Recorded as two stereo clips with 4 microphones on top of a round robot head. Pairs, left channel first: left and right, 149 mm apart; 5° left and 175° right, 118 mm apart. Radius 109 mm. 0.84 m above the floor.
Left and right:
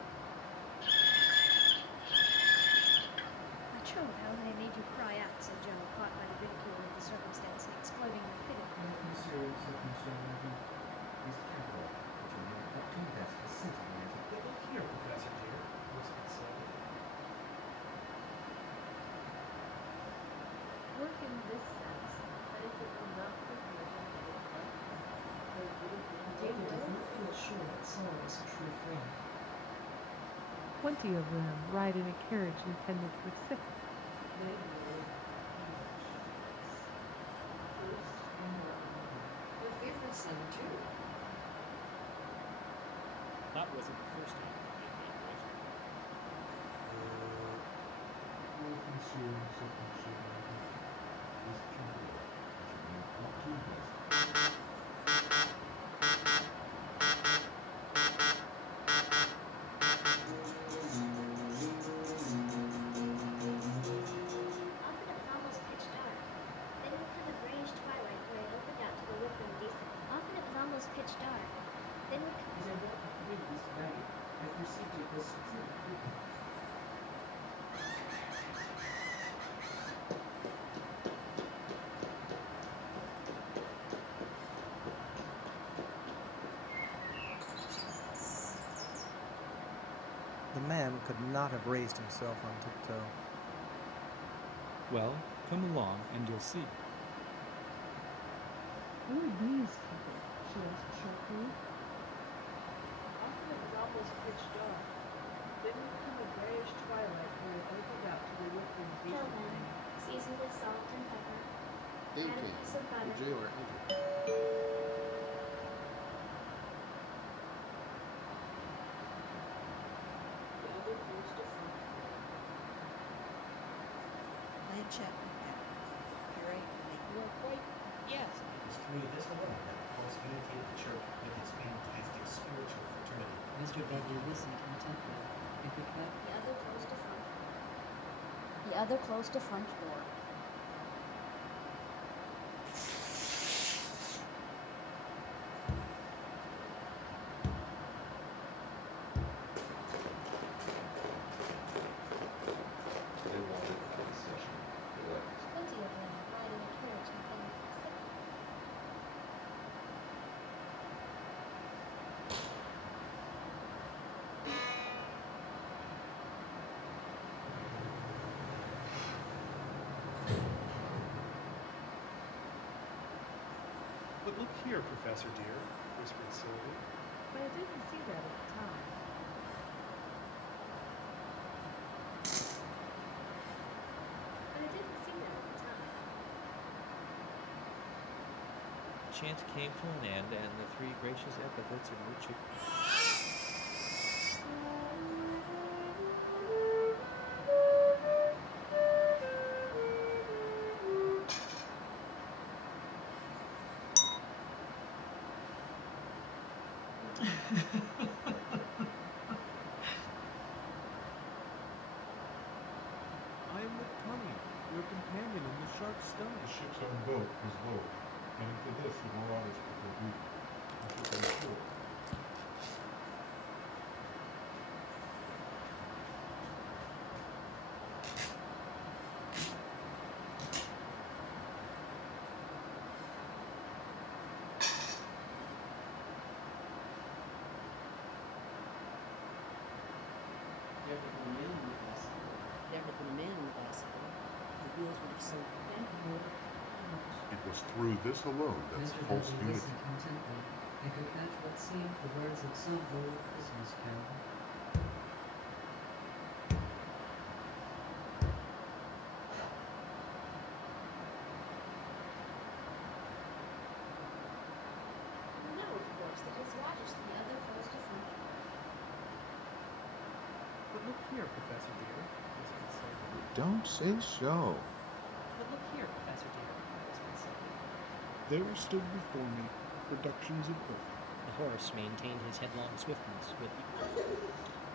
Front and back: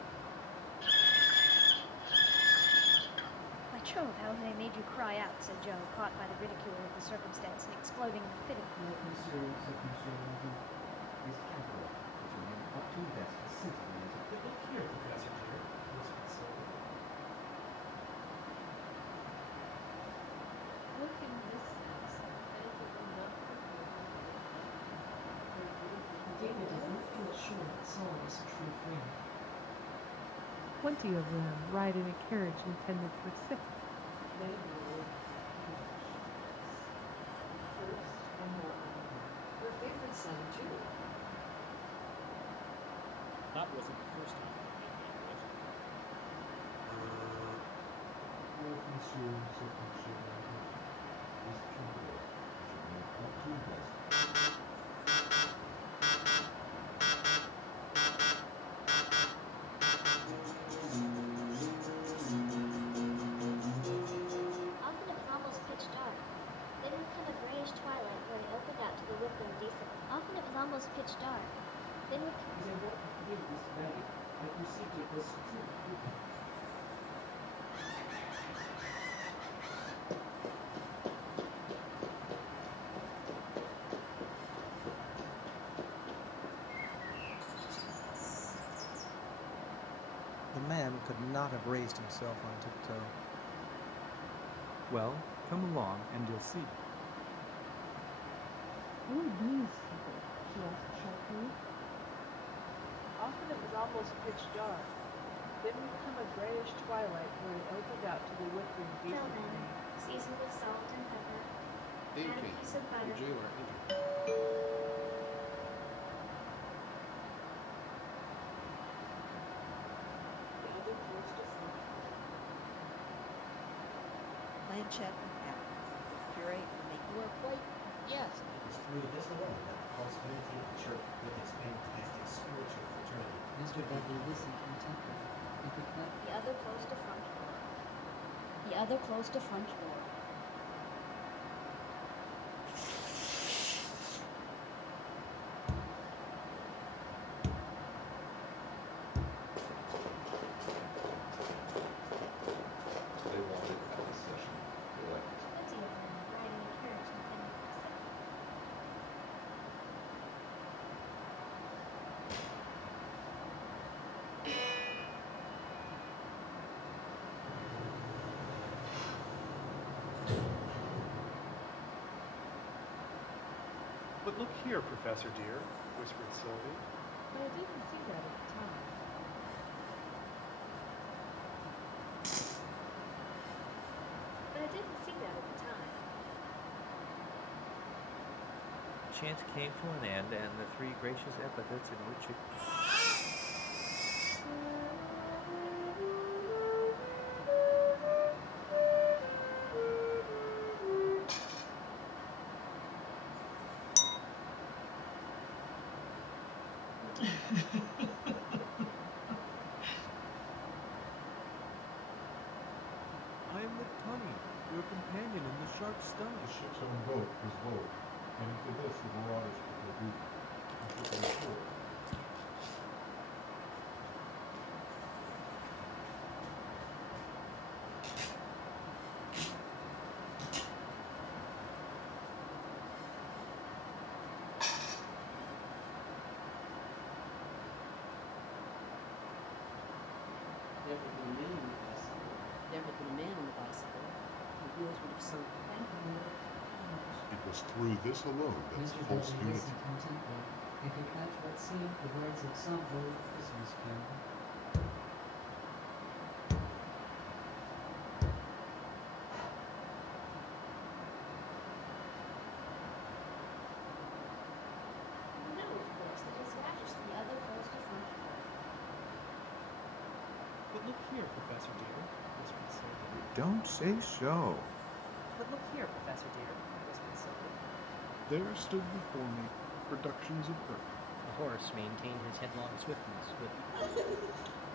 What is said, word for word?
By Jove, how they made you cry out, said Joe, caught by the ridicule of the circumstance and exploding in a fit of... Let Monsieur, said Monsieur Levy, his capital, which he meant up to invest sensibly into... But look here, Professor dear, whispered Sylvie. Work in this sense, benefit will not procure him any income. For it would have been... David did not feel sure that Saul was a true friend. Twenty of them ride in a carriage intended for six. They will perish thus. First and more honorable. Your favorite son, too. That wasn't the first time he'd made that risk. Let Monsieur, said Monsieur Levy, his capital, which he meant up to invest... Often it was almost pitch dark. Then would come a grayish twilight where it opened out to the width of a decent... Often it was almost pitch dark. Then would... As I walked through this valley, I perceived it was truly hidden. The man could not have raised himself on tiptoe. Well, come along and you'll see. Who are these people? She asked sharply. Often it was almost pitch dark. Then would come a grayish twilight where it opened out to the width of a decent... So then, seasoned with salt and pepper, add a piece of butter... The jailer entered. David used a fruit bowl. Planchette and apple. Puree for me. You are quite... Yes. Mister Reed, there's no doubt that the false unity of the church with its fantastic spiritual fraternity... Mister Dudley listened intently. If he kept... The other closed the front door. The other closed the front door. They wanted at the session elect. Twenty of them ride in a carriage intended for six. But look here, Professor dear, whispered Sylvie. But I didn't see that at the time. But I didn't see that at the time. The chant came to an end, and the three gracious epithets in which it... I am the Tunny, your companion in the shark's stomach. The ships are in boat is lowered, and into this the marauders prefer booty. You should be sure. There had been a man in the bicycle. There had been a man in the bicycle. The wheels would have sunk. That word huge. It was through this alone that Mister the false Dudley unity... listened intently. He could catch what seemed the words of some old Christmas carol. You know, of course, that His Majesty... The other closed the front door. But look here, Professor dear, whispered Sylvie. You don't say so. But look here, Professor dear, whispered Sylvie. There stood before me productions of earth. The horse maintained his headlong swiftness with equal...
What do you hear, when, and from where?
0.8 s a scream: 95° left, 1.9 m; by 3.3 s 65° left, 2.5 m
3.7 s a woman speaking: 105° left, 1.7 m
8.8 s a man speaking: 80° right, 5 m
14.3 s a man speaking: 130° right, 9.5 m
20.9 s a woman speaking: 15° right, 2.5 m
26.3 s a woman speaking: 80° right, 9 m
30.8 s a woman speaking: 140° right, 0.6 m
34.3 s a woman speaking: 90° right, 4 m
39.6 s a woman speaking: 65° right, 3 m
43.5 s a man speaking: 135° right, 0.7 m
46.8 s typing on a keyboard: 135° right, 4.5 m
48.5 s a man speaking: 140° right, 8.5 m
54.1 s an alarm: 10° right, 4 m
60.3 s a guitar: 115° right, 6 m
64.8 s a woman speaking: 140° left, 3 m
70.1 s a woman speaking: 55° left, 1.8 m
72.5 s a woman speaking: 120° right, 9 m
76.0 s a whoosh: 155° right, 1.3 m
77.7 s laughter: 80° right, 6.5 m
80.1 s running footsteps: 130° right, 2.5 m; by 86.5 s 60° right, 5 m
86.7 s a bird: 45° right, 3 m
90.5 s a man speaking: 30° right, 0.7 m
94.9 s a man speaking: 105° right, 0.6 m
99.1 s a woman speaking: 95° right, 0.9 m
103.2 s a woman speaking: 110° left, 3 m
109.1 s a woman speaking: 150° right, 4 m
112.2 s a man speaking: 25° right, 1.8 m
113.9 s a doorbell: 70° right, 1.4 m
120.6 s a woman speaking: 150° right, 3.5 m
124.6 s a woman speaking: 85° left, 1.5 m
127.1 s a woman speaking: 60° left, 1.6 m
128.5 s a man speaking: 60° right, 6.5 m
133.6 s a man speaking: 50° right, 2.0 m
136.2 s a woman speaking: 85° left, 3 m
138.7 s a woman speaking: 25° left, 1.8 m
142.7 s tearing paper: 90° right, 8.5 m
145.7 s a thud: 155° left, 0.8 m
149.6 s running footsteps: 105° right, 4 m
153.3 s a man speaking: 135° right, 7 m
155.5 s a woman speaking: 30° right, 3.5 m
162.3 s a gunshot: 40° right, 0.9 m
164.4 s a violin: 160° right, 4.5 m
167.5 s a sliding door: 125° right, 5 m
174.2 s a man speaking: 85° left, 2.5 m
177.3 s a woman speaking: 25° left, 1.1 m
182.2 s a dropped coin: 130° right, 1.2 m
184.5 s a woman speaking: 90° left, 3 m
189.1 s a man speaking: 75° left, 1.2 m
192.5 s a baby crying: 135° right, 8 m
194.4 s a flute: 65° right, 6.5 m
201.3 s dishes clattering: 40° left, 3 m
204.0 s a clink: 40° left, 0.7 m
207.0 s a giggle: 15° left, 4 m
213.5 s a man speaking: 145° left, 1.0 m
216.4 s a man speaking: 55° right, 4.5 m
220.7 s a crack: 115° right, 2.0 m
222.1 s footsteps: straight behind, 1.0 m; by 227.9 s 140° right, 8 m
228.0 s tearing paper: 120° right, 6.5 m
234.6 s dishes clattering: 80° right, 4.5 m
240.8 s a woman speaking: 100° right, 7 m
242.7 s a woman speaking: 90° right, 1.2 m
245.6 s a woman speaking: 100° right, 7 m
247.3 s a man speaking: 15° left, 1.9 m
248.7 s a man speaking: 115° right, 7 m
254.7 s a thud: 65° left, 0.9 m
259.3 s breathing: 80° right, 8 m
265.3 s a woman speaking: 30° right, 3.5 m
267.0 s a woman speaking: 80° right, 7.5 m
270.7 s a man speaking: 160° right, 1.2 m
273.1 s a man speaking: 120° right, 0.9 m
275.4 s a man speaking: 120° left, 2.5 m
278.3 s a man speaking: 90° right, 0.8 m
281.2 s a man speaking: 100° right, 0.6 m
283.7 s a cough: 155° left, 3 m